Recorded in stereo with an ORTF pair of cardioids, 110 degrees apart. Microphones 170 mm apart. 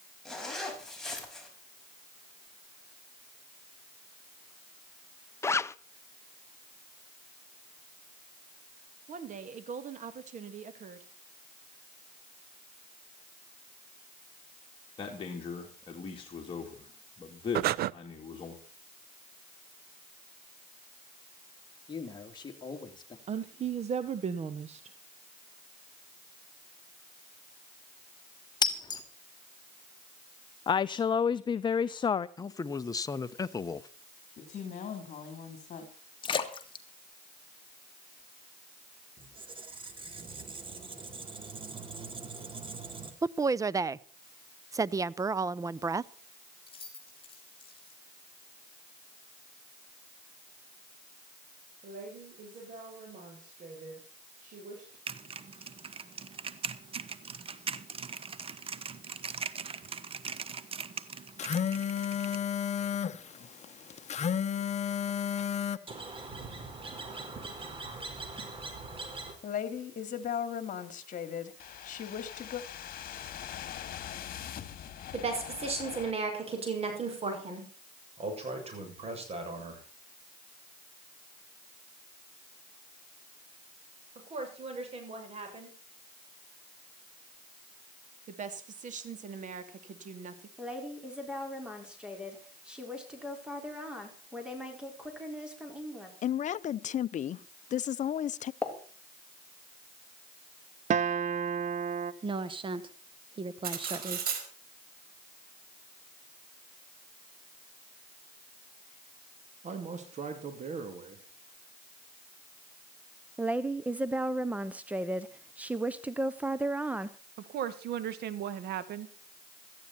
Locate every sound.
0.2 s a zipper: 5° left, 5.5 m
5.4 s a zipper: 15° left, 0.6 m
9.1 s a woman speaking: 45° right, 2.5 m
15.0 s a man speaking: 30° left, 3.5 m
17.6 s breathing: 65° right, 0.6 m
21.9 s a man speaking: 25° left, 3 m
23.3 s a woman speaking: 40° right, 1.2 m
28.6 s breaking glass: 25° left, 2.5 m
30.7 s a woman speaking: 30° left, 0.5 m
32.4 s a man speaking: 20° left, 1.0 m
34.4 s a woman speaking: 45° left, 4 m
36.2 s a splash: 30° left, 2 m
39.2 s a squeak: 30° right, 2.5 m
43.2 s a woman speaking: 20° right, 0.6 m
46.7 s keys jangling: 30° left, 7.5 m
51.8 s a woman speaking: 50° right, 7.5 m
55.1 s typing on a keyboard: 35° right, 1.0 m
61.4 s a phone buzzing: 40° left, 1.2 m
65.9 s a bird: 30° right, 5 m
69.4 s a woman speaking: 50° left, 3 m
71.6 s a whoosh: 60° left, 2 m
75.1 s a woman speaking: 35° right, 6 m
78.2 s a man speaking: 35° right, 7.5 m
84.2 s a woman speaking: 35° right, 7.5 m
88.3 s a woman speaking: 45° right, 3 m
90.6 s a woman speaking: 5° right, 5 m
96.2 s a woman speaking: 45° left, 0.8 m
98.6 s a pop: 10° left, 3 m
100.9 s a guitar: 45° right, 1.0 m
102.2 s a woman speaking: 30° right, 1.6 m
103.6 s cutlery clinking: 65° right, 4.5 m
109.6 s a man speaking: 45° right, 3 m
113.4 s a woman speaking: 10° right, 0.9 m
117.4 s a woman speaking: 70° right, 1.8 m